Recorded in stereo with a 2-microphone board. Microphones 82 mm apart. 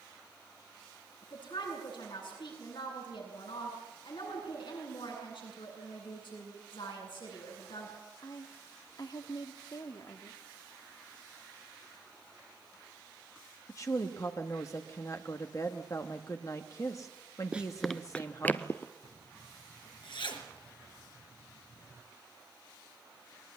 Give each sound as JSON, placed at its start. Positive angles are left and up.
{"t": 1.2, "sound": "a woman speaking", "side_deg": 85, "distance_m": 8.5}
{"t": 8.2, "sound": "a woman speaking", "side_deg": 55, "distance_m": 1.6}
{"t": 13.7, "sound": "a woman speaking", "side_deg": 40, "distance_m": 1.2}
{"t": 17.5, "sound": "running footsteps", "side_deg": -15, "distance_m": 0.7}
{"t": 19.0, "sound": "a zipper", "side_deg": 85, "distance_m": 3.5}